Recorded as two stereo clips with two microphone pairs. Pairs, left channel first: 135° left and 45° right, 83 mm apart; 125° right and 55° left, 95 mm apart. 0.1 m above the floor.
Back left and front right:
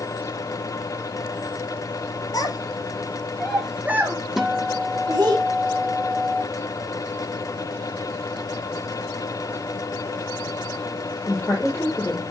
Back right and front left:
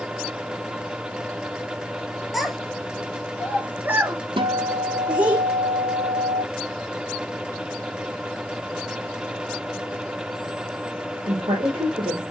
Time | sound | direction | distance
2.3 | a child speaking | 145° left | 1.3 m
4.4 | a guitar | 45° left | 0.7 m
11.3 | a woman speaking | 65° left | 3.5 m